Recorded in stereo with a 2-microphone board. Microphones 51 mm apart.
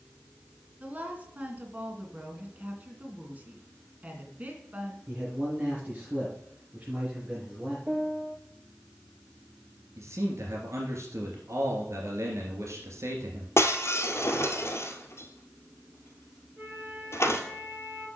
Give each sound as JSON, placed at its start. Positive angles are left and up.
{"t": 0.8, "sound": "a woman speaking", "side_deg": -30, "distance_m": 2.0}
{"t": 5.1, "sound": "a man speaking", "side_deg": -25, "distance_m": 3.5}
{"t": 7.9, "sound": "a piano", "side_deg": -25, "distance_m": 1.4}
{"t": 10.0, "sound": "a man speaking", "side_deg": -70, "distance_m": 2.5}
{"t": 13.6, "sound": "breaking glass", "side_deg": 60, "distance_m": 1.5}
{"t": 16.6, "sound": "a flute", "side_deg": -45, "distance_m": 3.5}